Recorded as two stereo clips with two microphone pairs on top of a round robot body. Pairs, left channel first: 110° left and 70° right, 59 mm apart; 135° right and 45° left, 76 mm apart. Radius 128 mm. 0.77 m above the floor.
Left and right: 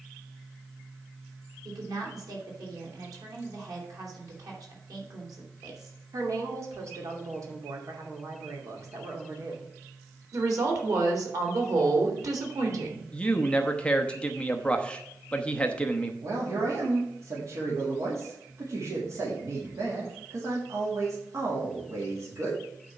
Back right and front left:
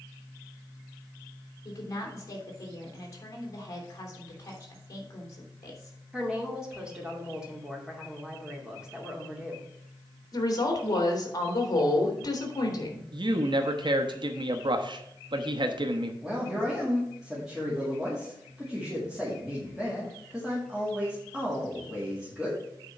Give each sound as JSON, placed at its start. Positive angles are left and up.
{"t": 1.6, "sound": "a woman speaking", "azimuth_deg": -90, "distance_m": 3.5}
{"t": 6.1, "sound": "a woman speaking", "azimuth_deg": -40, "distance_m": 2.5}
{"t": 10.3, "sound": "a woman speaking", "azimuth_deg": -100, "distance_m": 2.5}
{"t": 13.1, "sound": "a man speaking", "azimuth_deg": 40, "distance_m": 1.0}
{"t": 16.2, "sound": "a man speaking", "azimuth_deg": -40, "distance_m": 2.5}